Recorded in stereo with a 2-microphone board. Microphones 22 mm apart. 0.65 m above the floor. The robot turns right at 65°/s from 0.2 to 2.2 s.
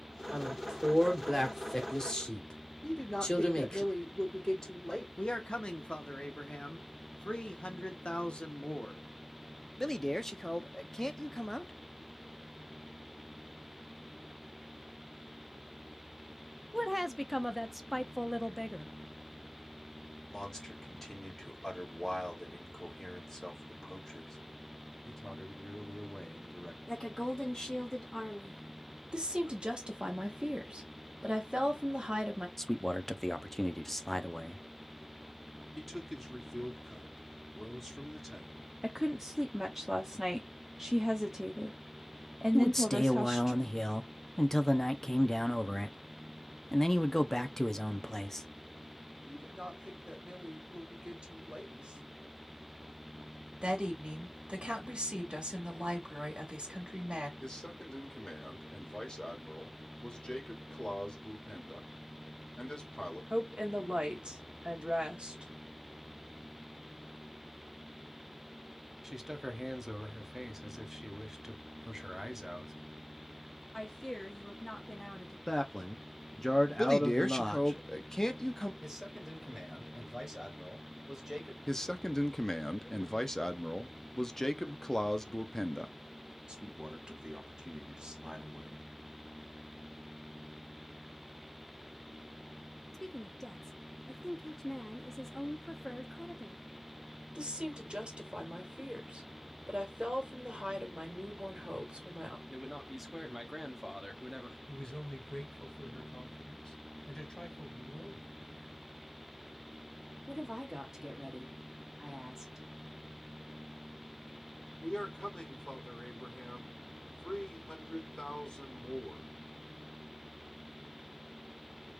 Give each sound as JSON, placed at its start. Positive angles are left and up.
{"t": 0.3, "sound": "a woman speaking", "azimuth_deg": -70, "distance_m": 1.6}
{"t": 2.8, "sound": "a woman speaking", "side_deg": 35, "distance_m": 1.6}
{"t": 5.2, "sound": "a man speaking", "side_deg": 55, "distance_m": 0.9}
{"t": 9.8, "sound": "a man speaking", "side_deg": 20, "distance_m": 0.6}
{"t": 16.7, "sound": "a woman speaking", "side_deg": -5, "distance_m": 0.5}
{"t": 20.3, "sound": "a man speaking", "side_deg": 10, "distance_m": 2.0}
{"t": 25.1, "sound": "a man speaking", "side_deg": 20, "distance_m": 0.8}
{"t": 26.9, "sound": "a woman speaking", "side_deg": 15, "distance_m": 1.6}
{"t": 29.1, "sound": "a woman speaking", "side_deg": -50, "distance_m": 1.2}
{"t": 32.6, "sound": "a man speaking", "side_deg": 10, "distance_m": 0.5}
{"t": 35.8, "sound": "a man speaking", "side_deg": 5, "distance_m": 0.9}
{"t": 38.8, "sound": "a woman speaking", "side_deg": -15, "distance_m": 0.7}
{"t": 42.5, "sound": "a man speaking", "side_deg": 15, "distance_m": 0.5}
{"t": 49.2, "sound": "a woman speaking", "side_deg": -55, "distance_m": 1.6}
{"t": 53.6, "sound": "a woman speaking", "side_deg": -65, "distance_m": 1.6}
{"t": 57.4, "sound": "a man speaking", "side_deg": 40, "distance_m": 1.9}
{"t": 63.3, "sound": "a woman speaking", "side_deg": -55, "distance_m": 1.4}
{"t": 69.0, "sound": "a man speaking", "side_deg": -20, "distance_m": 0.9}
{"t": 73.7, "sound": "a woman speaking", "side_deg": 10, "distance_m": 1.1}
{"t": 75.5, "sound": "a man speaking", "side_deg": 15, "distance_m": 0.6}
{"t": 76.8, "sound": "a man speaking", "side_deg": 20, "distance_m": 0.5}
{"t": 78.8, "sound": "a man speaking", "side_deg": -25, "distance_m": 2.5}
{"t": 81.7, "sound": "a man speaking", "side_deg": 20, "distance_m": 0.5}
{"t": 86.5, "sound": "a man speaking", "side_deg": -40, "distance_m": 1.5}
{"t": 92.9, "sound": "a woman speaking", "side_deg": 10, "distance_m": 0.5}
{"t": 97.3, "sound": "a woman speaking", "side_deg": -55, "distance_m": 1.7}
{"t": 102.5, "sound": "a man speaking", "side_deg": -5, "distance_m": 0.9}
{"t": 104.7, "sound": "a man speaking", "side_deg": 35, "distance_m": 2.5}
{"t": 110.3, "sound": "a woman speaking", "side_deg": -25, "distance_m": 1.6}
{"t": 114.8, "sound": "a man speaking", "side_deg": 40, "distance_m": 1.9}